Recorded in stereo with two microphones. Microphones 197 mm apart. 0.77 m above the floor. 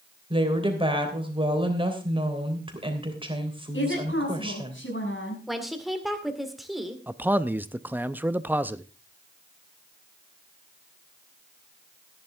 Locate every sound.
0.3 s a woman speaking: 25° right (ahead or behind), 3 m
3.7 s a woman speaking: 85° left, 5.5 m
5.5 s a woman speaking: centre (ahead or behind), 2 m
7.1 s a man speaking: 10° right (ahead or behind), 0.6 m